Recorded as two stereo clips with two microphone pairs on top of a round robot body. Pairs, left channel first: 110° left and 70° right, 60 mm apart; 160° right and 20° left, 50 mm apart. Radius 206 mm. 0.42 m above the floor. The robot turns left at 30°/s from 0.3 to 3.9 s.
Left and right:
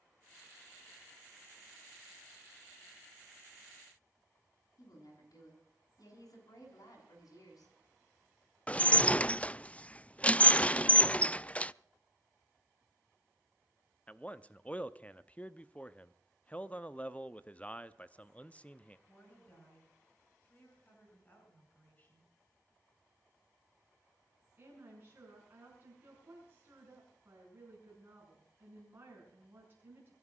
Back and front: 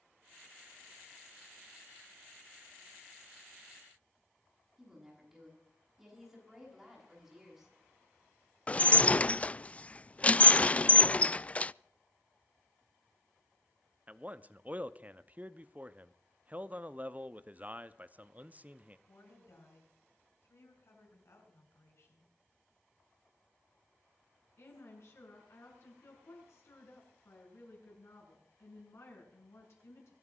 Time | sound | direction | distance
4.8 | a woman speaking | 105° left | 7 m
8.7 | dishes clattering | 150° left | 0.5 m
14.1 | a man speaking | 60° left | 0.9 m
19.1 | a woman speaking | 170° left | 7 m
24.6 | a woman speaking | 130° right | 7 m